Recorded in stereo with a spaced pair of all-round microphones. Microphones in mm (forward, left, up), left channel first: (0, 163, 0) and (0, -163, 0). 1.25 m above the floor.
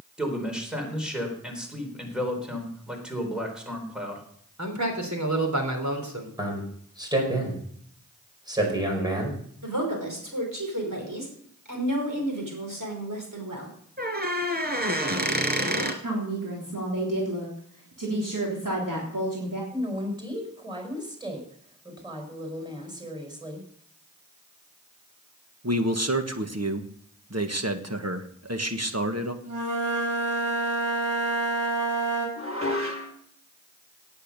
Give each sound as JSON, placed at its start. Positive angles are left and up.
{"t": 0.2, "sound": "a man speaking", "side_deg": -5, "distance_m": 4.0}
{"t": 4.6, "sound": "a man speaking", "side_deg": -60, "distance_m": 3.5}
{"t": 6.4, "sound": "a man speaking", "side_deg": -15, "distance_m": 5.0}
{"t": 9.6, "sound": "a woman speaking", "side_deg": -80, "distance_m": 5.5}
{"t": 14.0, "sound": "a squeak", "side_deg": -30, "distance_m": 2.0}
{"t": 16.0, "sound": "a woman speaking", "side_deg": -80, "distance_m": 3.5}
{"t": 19.7, "sound": "a woman speaking", "side_deg": -15, "distance_m": 5.0}
{"t": 25.6, "sound": "a man speaking", "side_deg": -50, "distance_m": 1.5}
{"t": 29.4, "sound": "a flute", "side_deg": -75, "distance_m": 4.0}
{"t": 32.4, "sound": "dishes clattering", "side_deg": 45, "distance_m": 2.5}